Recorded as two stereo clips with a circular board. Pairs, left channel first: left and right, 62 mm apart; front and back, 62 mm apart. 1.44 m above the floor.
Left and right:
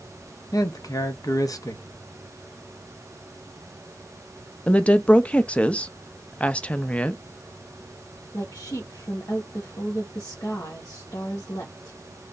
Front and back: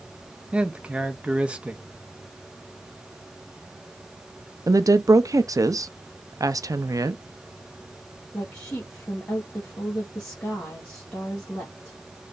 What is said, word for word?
Tenth characteristic. And the dead broke Hickses? Asked Henriette. Like sheep from out the fold of the sky, stars leapt,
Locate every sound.
0.5 s a man speaking: 110° left, 1.1 m
4.7 s a woman speaking: 160° left, 0.5 m
8.3 s a woman speaking: 65° left, 1.7 m